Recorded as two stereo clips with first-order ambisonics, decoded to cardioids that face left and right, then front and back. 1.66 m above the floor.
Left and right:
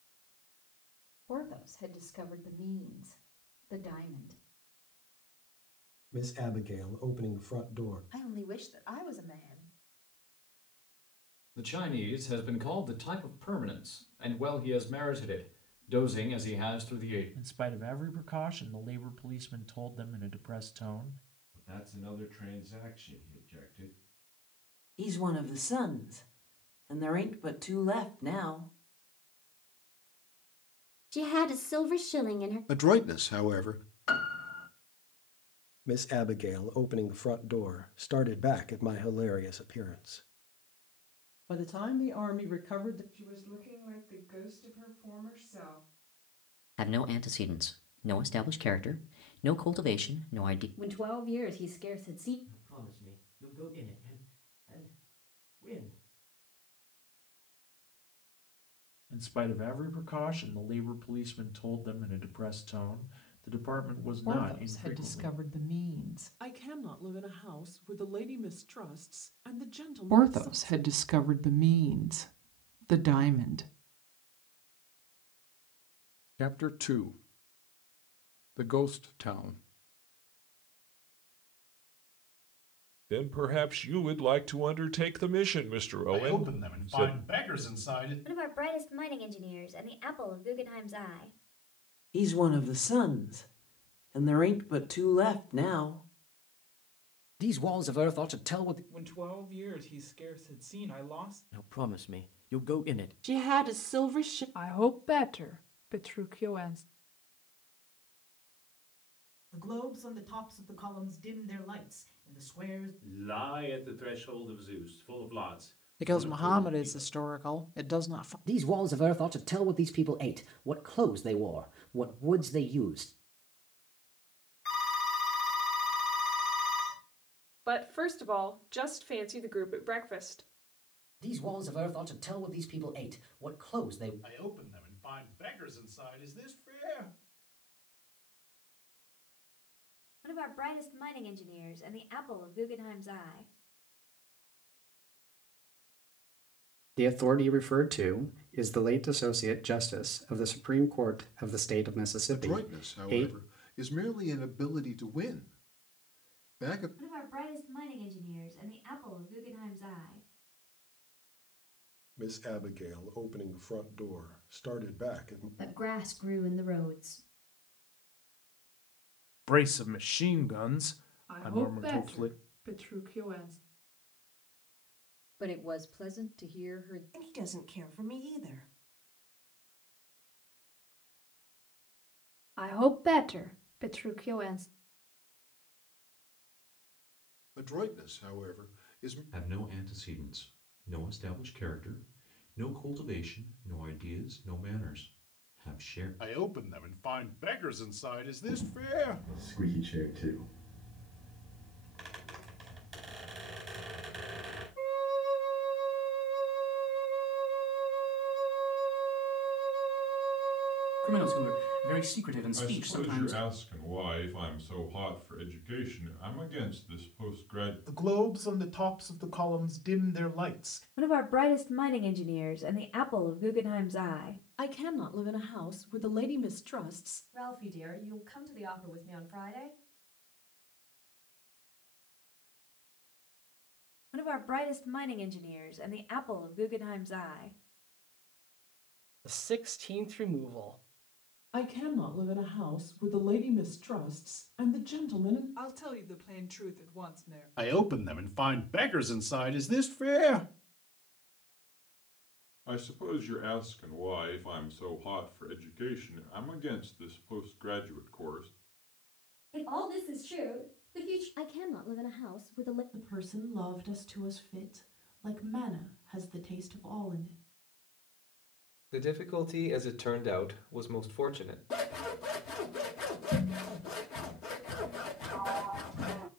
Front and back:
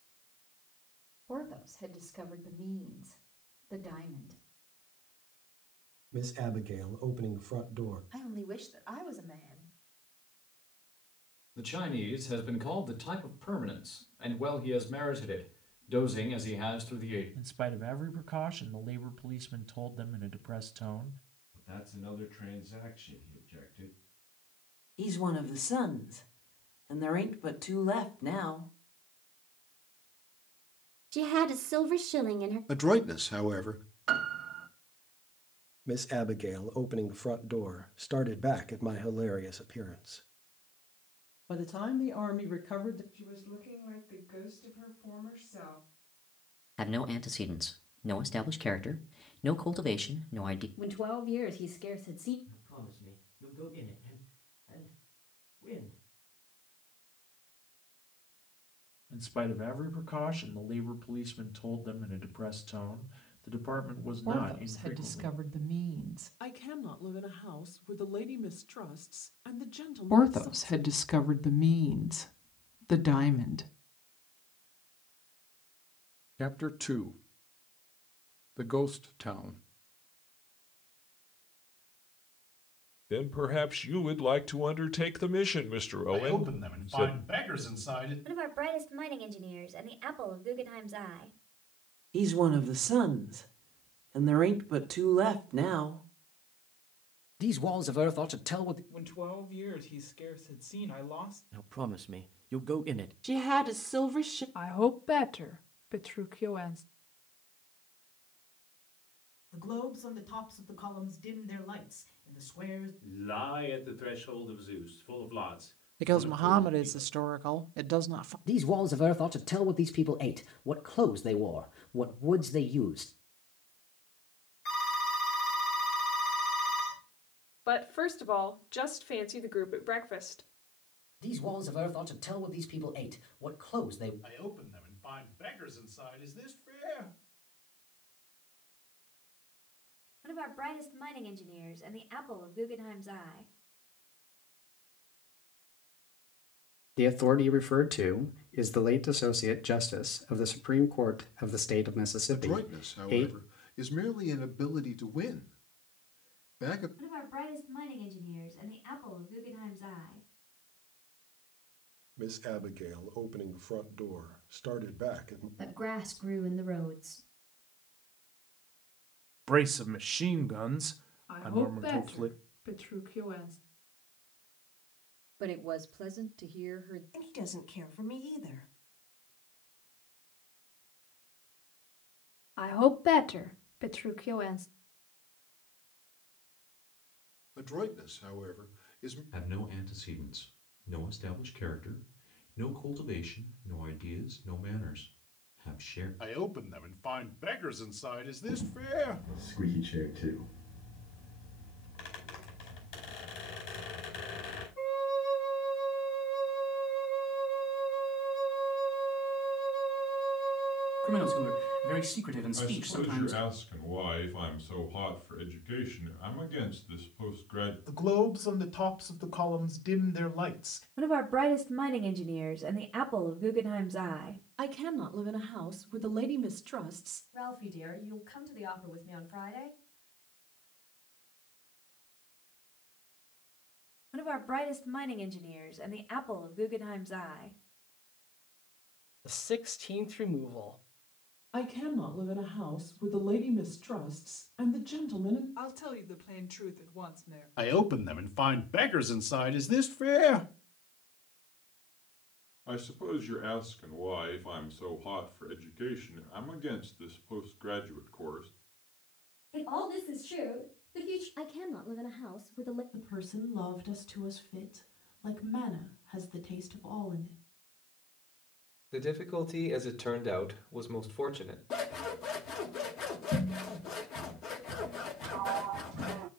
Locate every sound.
1.3 s a woman speaking: 90° left, 3 m
6.1 s a man speaking: 155° left, 1.6 m
8.1 s a woman speaking: 95° left, 3 m
11.6 s a man speaking: 50° left, 3 m
17.4 s a man speaking: 145° right, 0.8 m
21.5 s a man speaking: 5° right, 5 m
25.0 s a woman speaking: 20° left, 2.5 m
31.1 s a woman speaking: 145° left, 1.5 m
32.7 s a man speaking: 85° left, 0.9 m
34.1 s a piano: 120° left, 1.8 m
35.9 s a man speaking: 90° left, 0.8 m
41.5 s a woman speaking: 50° left, 1.3 m
43.1 s a woman speaking: straight ahead, 7 m
46.8 s a man speaking: 70° left, 1.0 m
50.8 s a man speaking: 30° left, 1.2 m
52.5 s a man speaking: 5° right, 6.5 m
59.1 s a man speaking: 60° left, 1.6 m
64.2 s a woman speaking: 135° left, 1.9 m
66.4 s a woman speaking: 10° right, 1.3 m
70.1 s a woman speaking: 65° right, 0.8 m
76.4 s a man speaking: 85° left, 0.7 m
83.1 s a man speaking: 65° right, 0.7 m
86.1 s a man speaking: 75° left, 4 m
88.2 s a woman speaking: 130° left, 1.8 m
92.1 s a woman speaking: 130° left, 1.5 m
97.4 s a man speaking: 45° left, 0.9 m
98.9 s a man speaking: 25° right, 3 m
101.5 s a man speaking: 115° left, 0.6 m
103.2 s a woman speaking: 100° right, 0.6 m
104.5 s a woman speaking: 50° left, 0.7 m
109.5 s a man speaking: straight ahead, 6 m
113.0 s a man speaking: 5° left, 5.5 m
116.0 s a woman speaking: 170° left, 0.5 m
118.5 s a man speaking: 30° right, 0.7 m
124.7 s a phone ringing: 30° left, 4.5 m
127.7 s a woman speaking: 5° right, 1.7 m
131.2 s a man speaking: 5° right, 3.5 m
134.2 s a man speaking: 45° left, 4 m
140.2 s a woman speaking: 80° left, 2 m
147.0 s a man speaking: 30° right, 0.8 m
152.3 s a man speaking: 20° left, 1.1 m
157.0 s a woman speaking: 10° right, 6 m
162.2 s a man speaking: straight behind, 1.1 m
165.6 s a woman speaking: 105° left, 3.5 m
169.5 s a man speaking: 115° left, 0.9 m
171.3 s a woman speaking: 20° right, 3 m
175.4 s a woman speaking: 160° left, 1.1 m
177.1 s a woman speaking: 25° right, 1.9 m
182.6 s a woman speaking: straight ahead, 1.3 m
187.6 s a man speaking: 55° left, 2 m
189.3 s a man speaking: 5° left, 3.5 m
196.2 s a man speaking: 60° left, 1.2 m
198.5 s a squeak: 10° right, 5 m
204.8 s a flute: 45° left, 3.5 m
211.0 s a man speaking: 60° left, 3.5 m
212.6 s a man speaking: 5° right, 7 m
217.9 s a man speaking: 15° left, 2.5 m
221.0 s a woman speaking: 105° left, 1.2 m
224.6 s a woman speaking: 125° left, 1.7 m
227.3 s a woman speaking: 5° right, 5 m
234.1 s a woman speaking: 65° left, 1.9 m
239.2 s a man speaking: 45° right, 0.9 m
241.5 s a woman speaking: 55° left, 3.5 m
245.6 s a woman speaking: 10° left, 1.9 m
247.6 s a man speaking: 10° left, 1.0 m
252.7 s a man speaking: 55° left, 3 m
259.5 s a woman speaking: 5° left, 5.5 m
261.4 s a woman speaking: 75° left, 1.0 m
262.9 s a woman speaking: 10° right, 6 m
268.9 s a man speaking: 75° left, 2 m
271.7 s scissors: 45° left, 1.5 m
275.2 s a sliding door: 175° right, 0.8 m